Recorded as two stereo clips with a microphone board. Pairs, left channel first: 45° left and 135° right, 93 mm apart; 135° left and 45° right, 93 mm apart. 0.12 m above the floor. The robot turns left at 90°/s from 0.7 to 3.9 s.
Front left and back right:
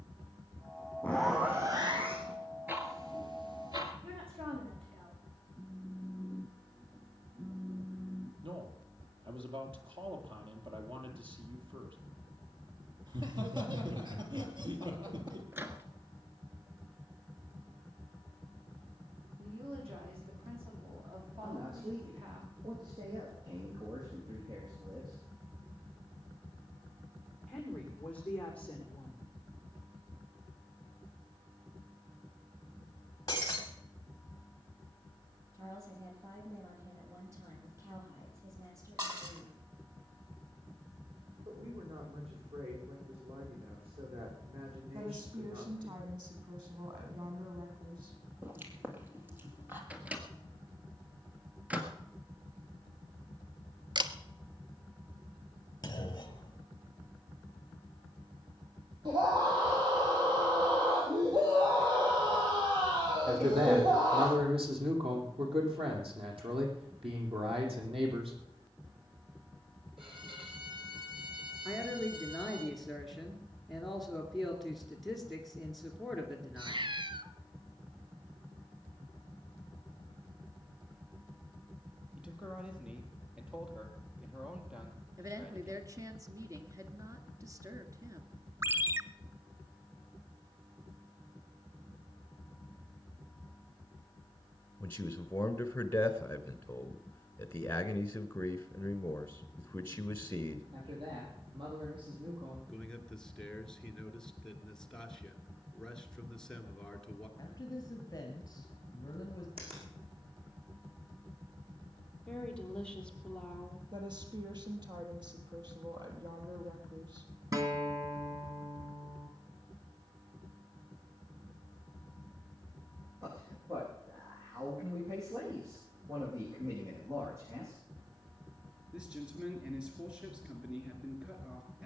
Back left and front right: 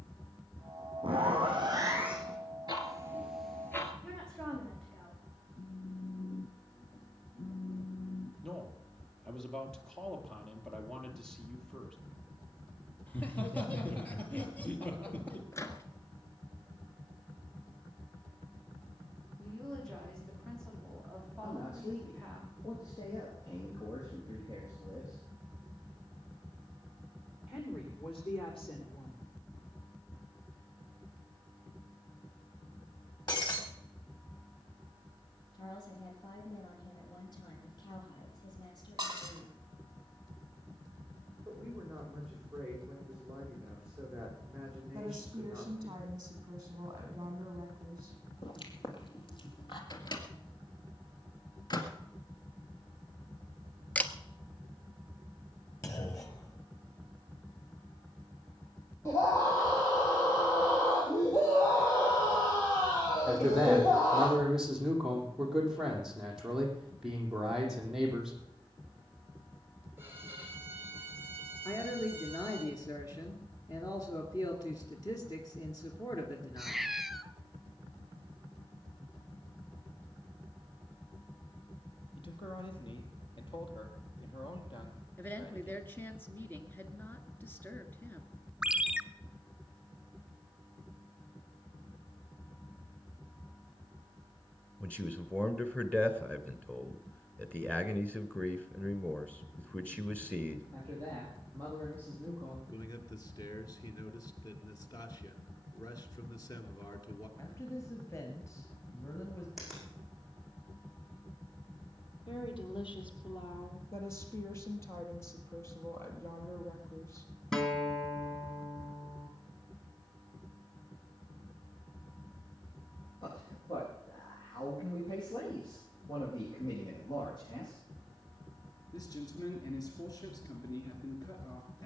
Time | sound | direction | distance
1.0 | a zipper | 20° right | 4 m
2.7 | ticking | 70° right | 2 m
4.0 | a woman speaking | 145° right | 8 m
5.6 | a phone buzzing | 145° left | 0.8 m
8.4 | a man speaking | 145° right | 3 m
13.1 | laughter | 160° right | 3.5 m
15.5 | a microwave | 170° left | 1.2 m
19.4 | a woman speaking | 140° right | 8 m
21.4 | a man speaking | 170° right | 4.5 m
27.5 | a woman speaking | 120° left | 7 m
33.3 | breaking glass | 95° left | 4.5 m
35.5 | a woman speaking | 170° left | 4 m
39.0 | dishes clattering | 90° right | 2 m
41.5 | a woman speaking | 130° right | 7 m
44.9 | a woman speaking | 100° right | 4.5 m
48.4 | a pop | 160° left | 2.5 m
49.9 | a microwave | 155° left | 1.9 m
54.0 | a camera shutter | 155° right | 0.9 m
55.8 | a clunk | 85° left | 2.5 m
59.0 | a scream | 170° right | 3 m
63.3 | a man speaking | 130° right | 4.5 m
70.0 | a violin | 110° right | 3 m
71.7 | a man speaking | 135° left | 2 m
76.6 | a cat meowing | 135° right | 0.7 m
82.2 | a man speaking | 145° left | 3 m
85.2 | a woman speaking | 165° right | 1.6 m
88.6 | a ringtone | 115° right | 0.6 m
94.8 | a man speaking | 75° left | 1.1 m
100.7 | a man speaking | 155° right | 5 m
102.7 | a man speaking | 125° left | 1.8 m
107.4 | a woman speaking | 85° left | 1.9 m
109.6 | a finger snap | 135° right | 6 m
112.3 | a woman speaking | 125° left | 3.5 m
113.9 | a woman speaking | 170° right | 3 m
117.5 | a guitar | 150° right | 1.5 m
123.2 | a man speaking | 165° left | 6 m
128.9 | a man speaking | 150° left | 2.5 m